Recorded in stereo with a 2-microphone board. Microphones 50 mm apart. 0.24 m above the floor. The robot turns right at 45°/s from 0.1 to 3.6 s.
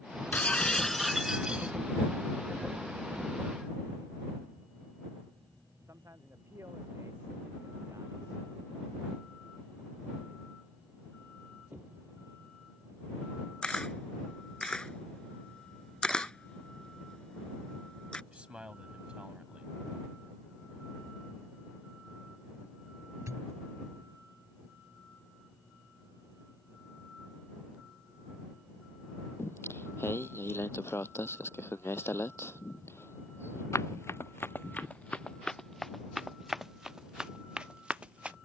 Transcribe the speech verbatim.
Sometimes an appeal is made. She smiled at him tolerantly. Hej, jag gillar inte att prata så jag ska sjunga istället.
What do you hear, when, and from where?
0.3 s breaking glass: 145° left; by 1.8 s 150° right
5.9 s a man speaking: 65° right (ahead or behind)
11.7 s knocking: 40° right (ahead or behind)
13.6 s a camera shutter: 15° left (ahead or behind)
18.3 s a man speaking: 25° right (ahead or behind)
23.3 s a pop: 75° right (ahead or behind)
29.4 s singing: 50° left (ahead or behind)
33.7 s running footsteps: 70° left (ahead or behind); by 38.4 s 25° right (ahead or behind)